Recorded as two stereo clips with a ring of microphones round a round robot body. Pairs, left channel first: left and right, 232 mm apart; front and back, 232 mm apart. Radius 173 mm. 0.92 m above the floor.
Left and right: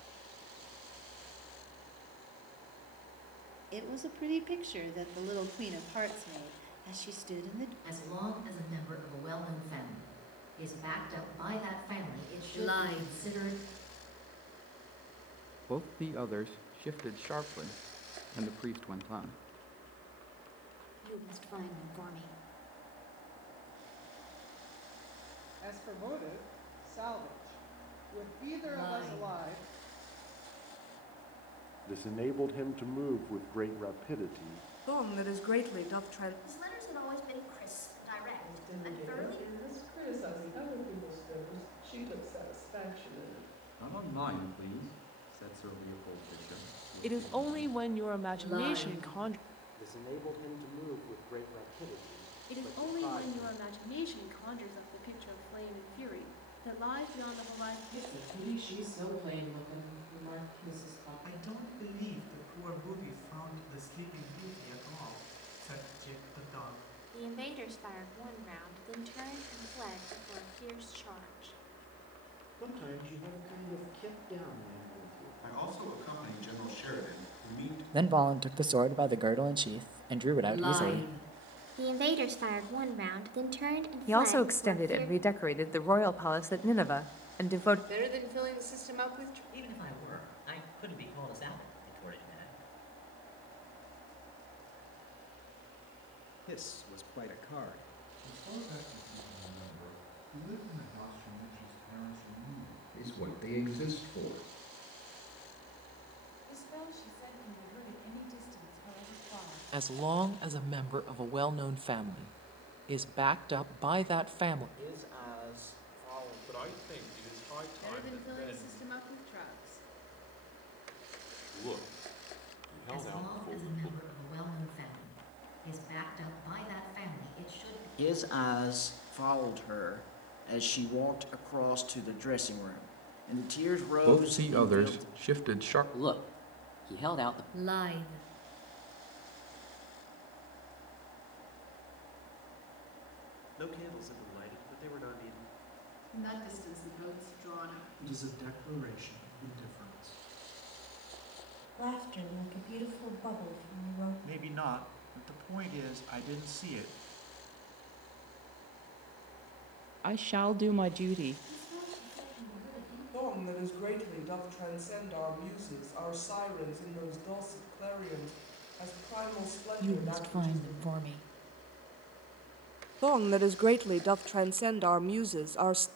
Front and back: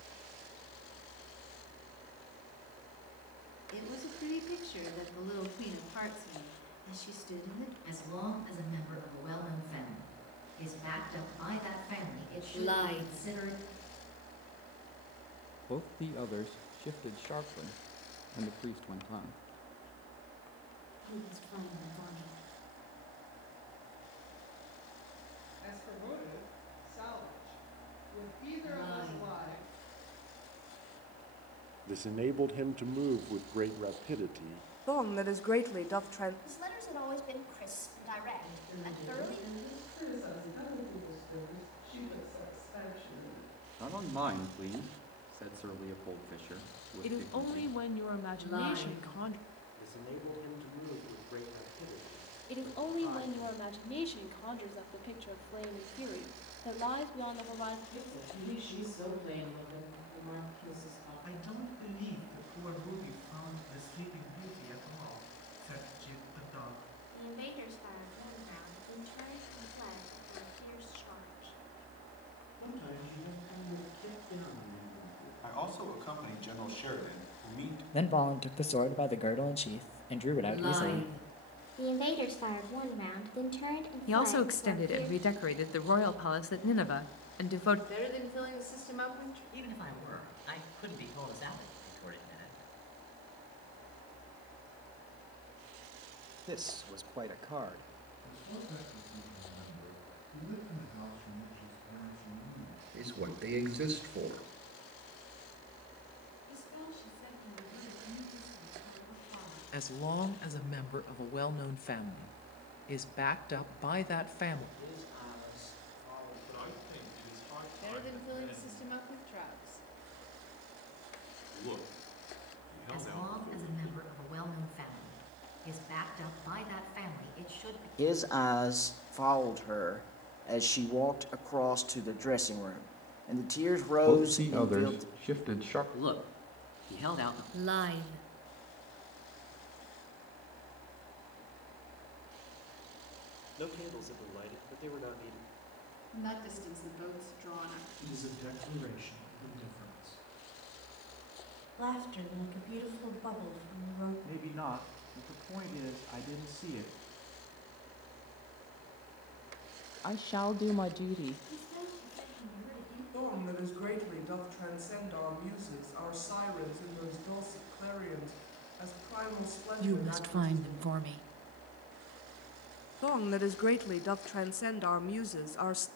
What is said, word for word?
It was a pretty picture that the little Queen of Hearts made as she stood in the... As long as a member of a well-known family is backed up by that family, it should Lies. be considered... Both the others shifted sharply, and the priest went on. You must find them for me. As for motive, salvage. With either of us alive... This enabled him to move with great rapidity. Song that is greatly doth trend. His letters had always been crisp and direct, and thoroughly... criticizing other people's letters, she took satisfaction in it. Not on mine, Queen, said Sir Leopold Fisher. It is only when your imagination con... This enabled him to move with great rapidity. It is only when your imagination conjures up the picture of flame and fury that lies beyond the horizon. Actually, she's so plain with it, remarked Missus I don't believe the poor booby found the sleeping beauty at all, said Jip the dog. The invaders fired one round, then turned and fled before a fierce charge. Sometimes you have kind of kept down. I also accompanied General Sheridan, who meet... Then Balin took the sword by the girdle and sheath and drew it out Line. easily. The invaders fired one round, then turned and He also extended and redecorated the royal palace at Nineveh and devoted... Better than filling the system up with... Even if I were, I couldn't be called as abbot, retorted Ned. This was quite a card. Is what they exist for. As long as a member of a well-known family is backed up by that family. Is as follows. But I think it is high time. Better than filling the system up with drugs. Look, he held as out long as a member of a well-known family is backed up by that family, it should be. His eyes followed her as she walked across to the dressing room, and the tears rose. Both the others shifted sharply. Look, he held out the line. No candles had been lighted, but they were not needed. From that distance, the bow was drawn up. It is a declaration of indifference. Laughter like a beautiful bubble from the rope. Maybe not, but the point is, I didn't see it. I shall do my duty. Song that is greatly doth transcend our muses, our sirens in those dulcet clarions, as primal splendor. You must find them for me. Song that is greatly doth transcend our muses, our...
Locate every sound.
3.7 s a woman speaking: 35° right, 2 m
7.8 s a woman speaking: 20° right, 10 m
12.5 s a woman speaking: 60° left, 3 m
15.7 s a man speaking: 15° right, 0.8 m
21.0 s a woman speaking: 5° left, 3.5 m
25.6 s a woman speaking: 15° right, 2.5 m
28.6 s a woman speaking: 45° right, 5 m
31.9 s a man speaking: 170° left, 0.9 m
34.9 s a woman speaking: 80° left, 1.6 m
36.5 s a woman speaking: 55° left, 5.5 m
38.4 s a woman speaking: 30° right, 4.5 m
43.8 s a man speaking: 95° left, 2.5 m
47.0 s a woman speaking: straight ahead, 1.1 m
48.4 s a woman speaking: 15° right, 5 m
49.8 s a man speaking: 15° left, 3.5 m
52.5 s a woman speaking: 65° left, 2.5 m
57.9 s a woman speaking: 20° right, 7.5 m
61.2 s a man speaking: 15° left, 9 m
67.1 s a woman speaking: straight ahead, 3 m
72.6 s a man speaking: 5° left, 4 m
75.4 s a man speaking: 65° left, 6 m
77.9 s a man speaking: 35° right, 0.8 m
80.5 s a woman speaking: 5° left, 8.5 m
81.8 s a woman speaking: 65° right, 1.3 m
84.1 s a woman speaking: 10° left, 1.1 m
87.9 s a woman speaking: 45° right, 3 m
89.5 s a man speaking: 40° left, 4.5 m
96.5 s a man speaking: 110° left, 1.6 m
98.2 s a man speaking: 55° right, 8.5 m
102.9 s a man speaking: 145° left, 3 m
106.5 s a woman speaking: 15° left, 5.5 m
109.7 s a woman speaking: 30° right, 0.8 m
114.8 s a man speaking: 10° right, 3.5 m
116.5 s a man speaking: 5° left, 4.5 m
117.8 s a woman speaking: 55° left, 2 m
121.5 s a man speaking: 20° left, 3 m
122.9 s a woman speaking: 50° left, 7 m
128.0 s a man speaking: 75° left, 1.5 m
134.1 s a man speaking: 85° right, 1.1 m
135.9 s a man speaking: 20° left, 1.7 m
137.5 s a woman speaking: 140° right, 0.7 m
143.6 s a man speaking: 65° left, 3 m
146.1 s a woman speaking: 55° left, 8 m
148.0 s a man speaking: 15° right, 9.5 m
151.8 s a woman speaking: 40° left, 6 m
154.2 s a man speaking: 80° right, 1.2 m
160.0 s a woman speaking: 60° right, 0.6 m
161.5 s a woman speaking: 50° right, 10 m
163.1 s a woman speaking: 30° left, 5 m
169.8 s a woman speaking: 155° right, 0.8 m
173.0 s a woman speaking: 20° right, 0.6 m